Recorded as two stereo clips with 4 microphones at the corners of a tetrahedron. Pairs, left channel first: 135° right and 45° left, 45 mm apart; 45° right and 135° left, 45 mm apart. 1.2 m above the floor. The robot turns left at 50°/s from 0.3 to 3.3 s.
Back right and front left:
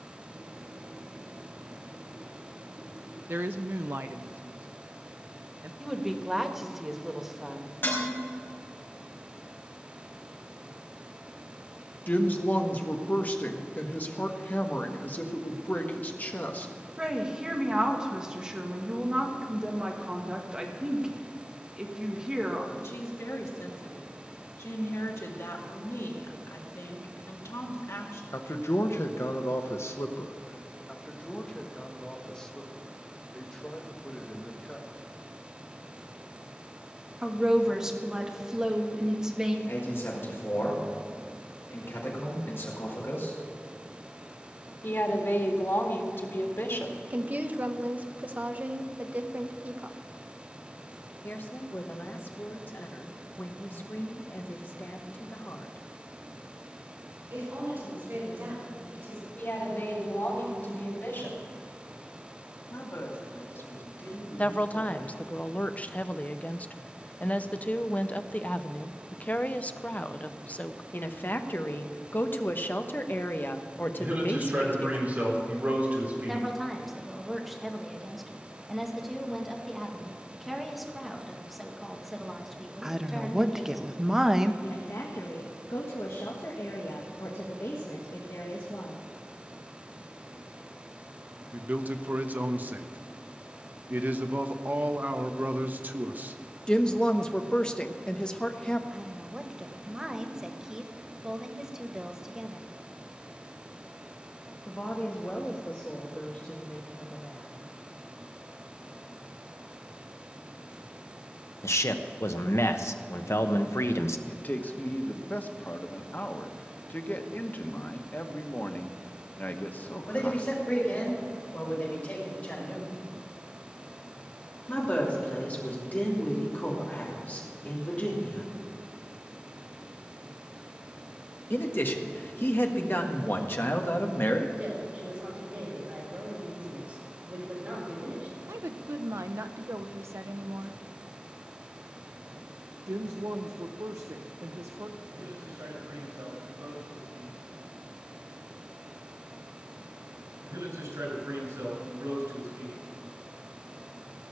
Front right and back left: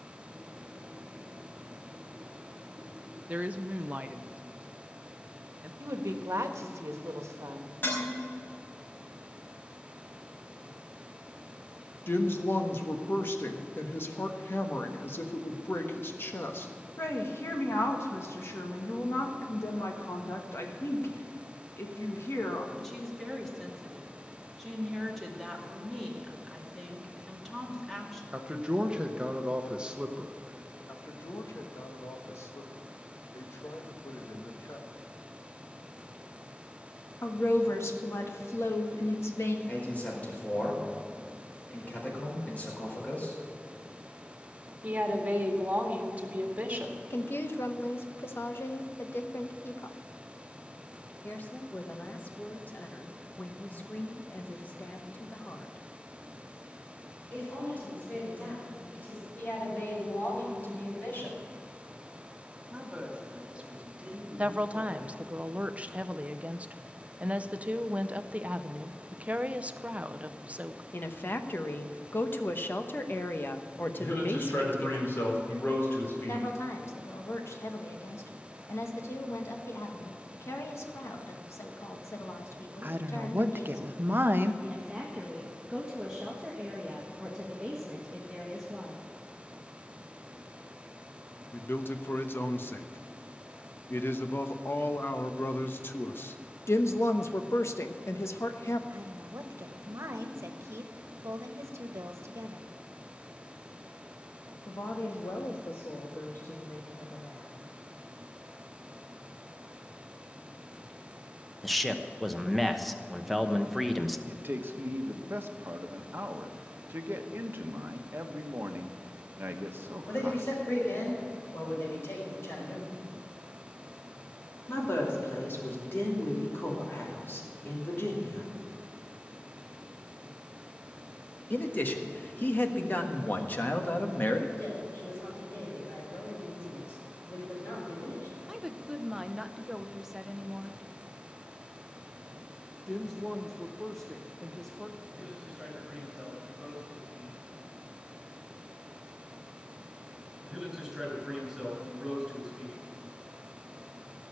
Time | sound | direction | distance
3.3 | a woman speaking | 80° left | 0.5 m
5.8 | a woman speaking | 130° left | 1.2 m
7.8 | dishes clattering | 90° right | 5.5 m
12.1 | a woman speaking | 80° right | 1.4 m
17.0 | a woman speaking | 25° right | 1.9 m
22.8 | a woman speaking | 130° right | 2 m
28.3 | a man speaking | 155° right | 0.9 m
30.9 | a man speaking | 60° right | 1.6 m
37.2 | a woman speaking | 30° right | 1.8 m
39.7 | a man speaking | 100° right | 4.5 m
44.8 | a woman speaking | 165° right | 2.0 m
47.1 | a woman speaking | 10° right | 0.9 m
51.2 | a woman speaking | 95° right | 1.5 m
57.3 | a woman speaking | 10° left | 6 m
59.4 | a woman speaking | 85° right | 6 m
62.7 | a woman speaking | 155° right | 3 m
64.4 | a woman speaking | 175° right | 0.6 m
70.9 | a woman speaking | 90° right | 0.9 m
74.0 | a man speaking | 10° right | 4 m
76.3 | a woman speaking | 45° right | 1.8 m
82.8 | a woman speaking | 125° left | 0.8 m
84.6 | a woman speaking | 145° right | 1.7 m
91.5 | a man speaking | 5° right | 0.9 m
96.7 | a woman speaking | 60° right | 0.8 m
98.9 | a woman speaking | 125° left | 1.2 m
104.7 | a woman speaking | 70° right | 1.3 m
111.6 | a man speaking | 135° right | 1.0 m
114.3 | a man speaking | 175° left | 1.1 m
120.1 | a man speaking | 75° right | 5 m
124.7 | a woman speaking | 80° right | 3 m
131.5 | a man speaking | 95° right | 1.3 m
134.6 | a woman speaking | 5° right | 5 m
138.5 | a woman speaking | 55° left | 0.8 m
142.9 | a woman speaking | 40° left | 0.8 m
145.1 | a man speaking | 50° left | 5 m
150.4 | a man speaking | 55° left | 6 m